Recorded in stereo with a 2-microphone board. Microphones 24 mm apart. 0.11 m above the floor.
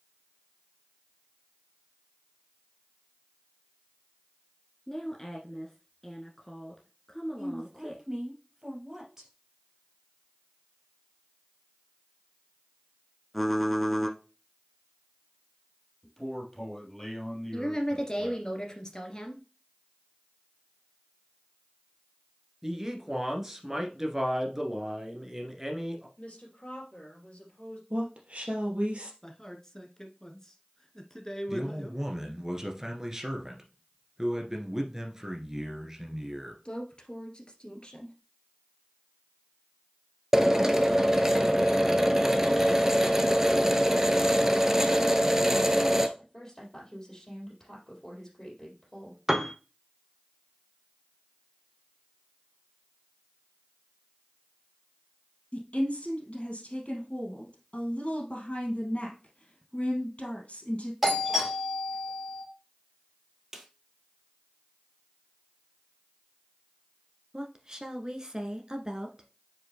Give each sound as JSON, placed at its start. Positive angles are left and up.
{"t": 4.9, "sound": "a woman speaking", "side_deg": 15, "distance_m": 1.1}
{"t": 7.4, "sound": "a woman speaking", "side_deg": -15, "distance_m": 3.0}
{"t": 13.3, "sound": "typing on a keyboard", "side_deg": 5, "distance_m": 0.9}
{"t": 16.0, "sound": "a man speaking", "side_deg": 10, "distance_m": 3.5}
{"t": 17.5, "sound": "a woman speaking", "side_deg": 30, "distance_m": 2.0}
{"t": 22.6, "sound": "a man speaking", "side_deg": -15, "distance_m": 1.4}
{"t": 26.2, "sound": "a woman speaking", "side_deg": 55, "distance_m": 3.0}
{"t": 27.9, "sound": "a woman speaking", "side_deg": -55, "distance_m": 2.5}
{"t": 29.2, "sound": "a man speaking", "side_deg": 20, "distance_m": 1.3}
{"t": 31.5, "sound": "a man speaking", "side_deg": -20, "distance_m": 1.6}
{"t": 36.6, "sound": "a woman speaking", "side_deg": 40, "distance_m": 1.9}
{"t": 40.3, "sound": "a drill", "side_deg": -20, "distance_m": 0.7}
{"t": 46.2, "sound": "a woman speaking", "side_deg": 20, "distance_m": 3.5}
{"t": 49.3, "sound": "a piano", "side_deg": -15, "distance_m": 0.8}
{"t": 55.5, "sound": "a woman speaking", "side_deg": 55, "distance_m": 2.5}
{"t": 61.0, "sound": "a doorbell", "side_deg": -5, "distance_m": 3.0}
{"t": 63.5, "sound": "a snare drum", "side_deg": -15, "distance_m": 1.4}
{"t": 67.3, "sound": "a woman speaking", "side_deg": -30, "distance_m": 1.2}